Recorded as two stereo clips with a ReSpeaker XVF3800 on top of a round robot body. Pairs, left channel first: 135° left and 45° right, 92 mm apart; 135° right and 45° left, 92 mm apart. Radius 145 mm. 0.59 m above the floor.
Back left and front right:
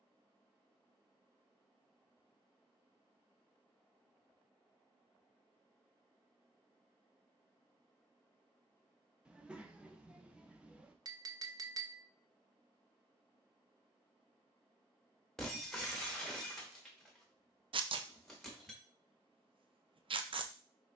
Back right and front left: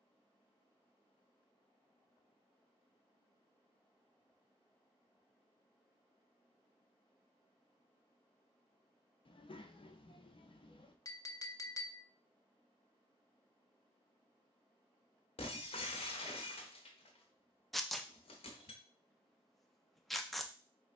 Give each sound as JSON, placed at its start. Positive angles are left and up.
{"t": 9.2, "sound": "a child speaking", "azimuth_deg": -125, "distance_m": 0.7}
{"t": 11.1, "sound": "a clink", "azimuth_deg": -90, "distance_m": 0.5}
{"t": 15.4, "sound": "breaking glass", "azimuth_deg": -140, "distance_m": 0.8}
{"t": 17.7, "sound": "tearing paper", "azimuth_deg": -45, "distance_m": 0.5}